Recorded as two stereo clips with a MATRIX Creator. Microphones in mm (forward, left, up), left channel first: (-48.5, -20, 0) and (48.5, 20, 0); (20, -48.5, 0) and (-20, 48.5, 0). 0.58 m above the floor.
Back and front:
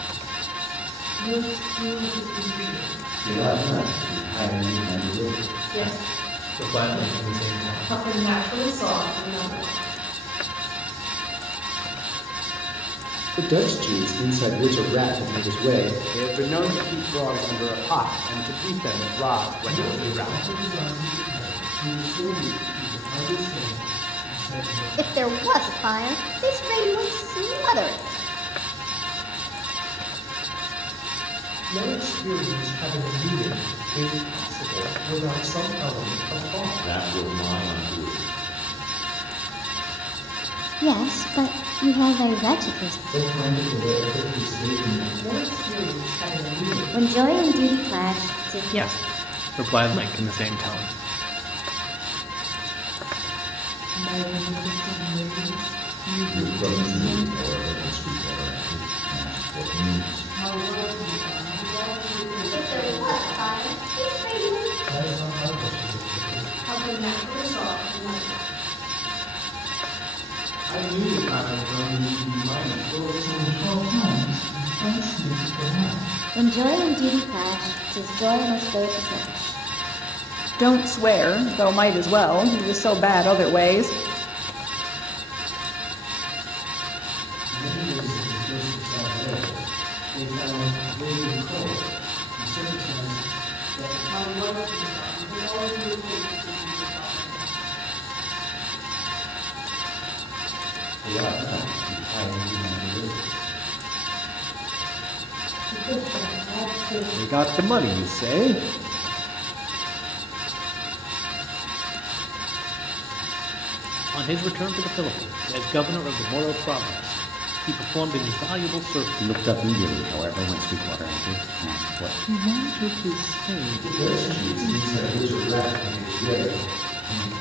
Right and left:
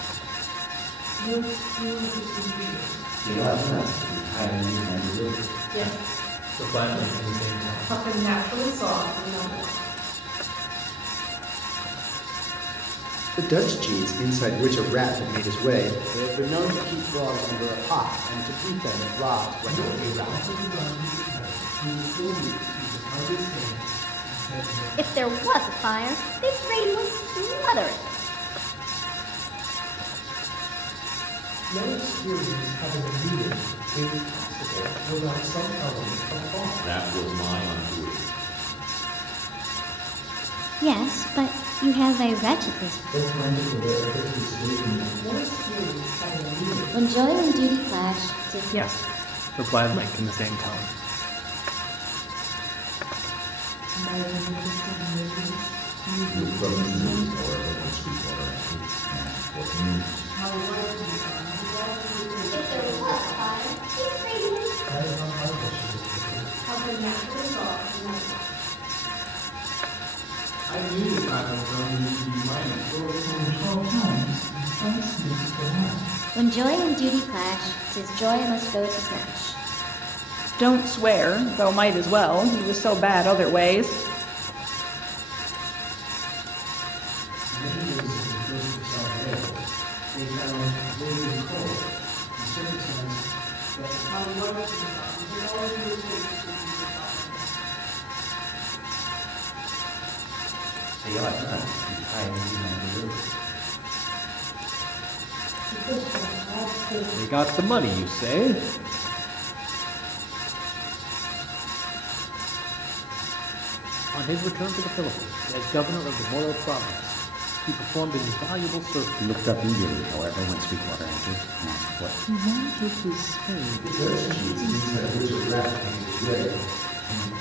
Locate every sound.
1.2 s a woman speaking: 60° right, 7.5 m; by 3.0 s 50° right, 8 m
3.2 s a man speaking: 25° right, 6 m
5.7 s a woman speaking: 110° right, 2.5 m
7.9 s a woman speaking: straight behind, 2.5 m
13.4 s a man speaking: 15° left, 1.5 m
16.1 s a man speaking: 135° left, 1.5 m
19.7 s a man speaking: 5° right, 4.5 m
25.0 s a woman speaking: 10° right, 0.8 m
31.7 s a man speaking: 35° right, 3 m
36.8 s a man speaking: 150° right, 1.5 m
40.8 s a woman speaking: 165° right, 0.7 m
43.1 s a man speaking: 105° right, 3 m
45.2 s a man speaking: 50° right, 3 m
46.9 s a woman speaking: 85° left, 1.1 m
48.7 s a woman speaking: 85° right, 0.6 m
54.0 s a woman speaking: 100° left, 1.7 m
56.3 s a man speaking: 5° right, 1.8 m
60.4 s a woman speaking: 135° right, 5.5 m
62.5 s a woman speaking: 160° left, 4 m
64.9 s a man speaking: 15° left, 3 m
66.7 s a woman speaking: 150° left, 5 m
70.7 s a man speaking: 25° right, 6.5 m
73.2 s a woman speaking: straight behind, 4 m
76.3 s a woman speaking: 20° left, 1.1 m
80.6 s a woman speaking: 135° right, 0.6 m
87.5 s a man speaking: 20° right, 4.5 m
94.1 s a woman speaking: 20° right, 6 m
101.0 s a man speaking: 160° right, 2.5 m
105.7 s a woman speaking: 175° right, 3 m
107.2 s a man speaking: 5° right, 0.7 m
114.1 s a man speaking: 75° right, 0.7 m
119.2 s a man speaking: 65° left, 0.8 m
122.3 s a woman speaking: 95° left, 0.7 m
123.8 s a man speaking: 125° right, 5 m